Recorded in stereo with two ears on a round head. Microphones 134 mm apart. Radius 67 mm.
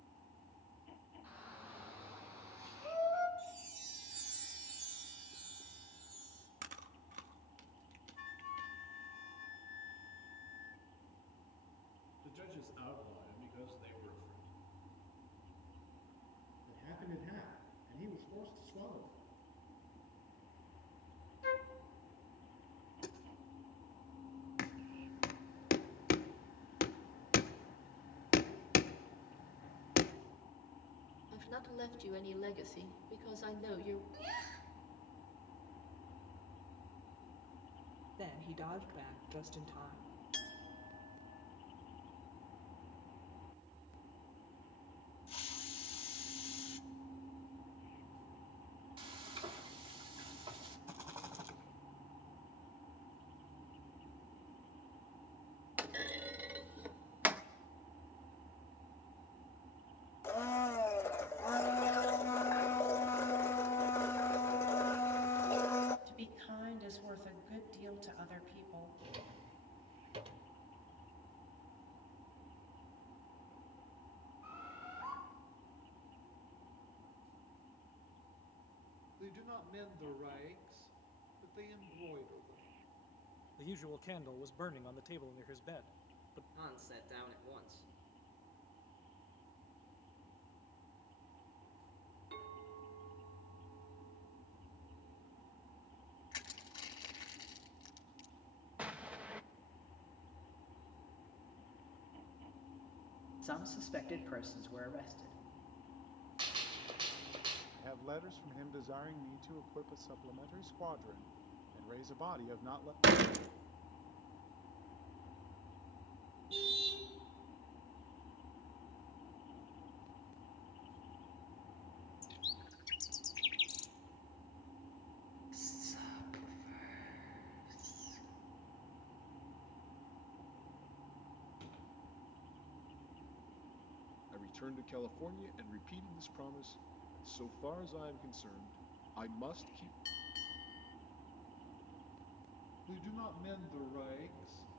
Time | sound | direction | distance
1.2 | a shout | 10° right (ahead or behind) | 8.5 m
3.4 | a chime | 75° right (ahead or behind) | 4 m
6.6 | chewing | 55° right (ahead or behind) | 1.0 m
8.2 | a flute | 45° left (ahead or behind) | 1.2 m
12.2 | a man speaking | 90° right | 7 m
16.7 | a man speaking | 65° right (ahead or behind) | 9.5 m
21.4 | a flute | 80° left | 1.1 m
23.0 | a thud | 30° left (ahead or behind) | 3 m
24.6 | knocking | 70° left (ahead or behind) | 0.7 m
31.3 | a woman speaking | 80° left | 2.5 m
34.1 | a gasp | 70° right (ahead or behind) | 2 m
38.2 | a woman speaking | 35° right (ahead or behind) | 2.5 m
40.3 | a clink | 5° left (ahead or behind) | 2 m
45.3 | a hiss | 40° left (ahead or behind) | 1.0 m
49.0 | frying | 35° right (ahead or behind) | 1.8 m
50.9 | a rattle | 20° right (ahead or behind) | 1.9 m
55.8 | a clunk | 10° right (ahead or behind) | 0.6 m
60.2 | a blender | 20° left (ahead or behind) | 1.0 m
66.1 | a woman speaking | 55° right (ahead or behind) | 5 m
69.0 | a drawer | 40° right (ahead or behind) | 1.3 m
74.4 | a bird | 15° right (ahead or behind) | 10 m
79.2 | a man speaking | 70° right (ahead or behind) | 2.5 m
83.6 | a man speaking | 25° left (ahead or behind) | 0.6 m
86.5 | a man speaking | 80° right | 2 m
92.3 | a clink | 80° right | 6.5 m
96.3 | crushing | 35° left (ahead or behind) | 2.5 m
98.8 | an explosion | 10° right (ahead or behind) | 0.8 m
103.4 | a man speaking | 10° left (ahead or behind) | 2.0 m
106.4 | a gunshot | 40° right (ahead or behind) | 3.5 m
107.7 | a man speaking | 30° right (ahead or behind) | 0.6 m
113.0 | a door slam | 85° right | 0.6 m
116.5 | a car horn | 45° right (ahead or behind) | 4 m
122.2 | a bird | 30° left (ahead or behind) | 0.6 m
125.5 | whispering | 80° right | 5.5 m
131.6 | a cupboard door | 75° right (ahead or behind) | 4.5 m
134.3 | a man speaking | 10° left (ahead or behind) | 0.9 m
140.1 | a bell | 25° left (ahead or behind) | 0.9 m
142.9 | a man speaking | 50° left (ahead or behind) | 1.6 m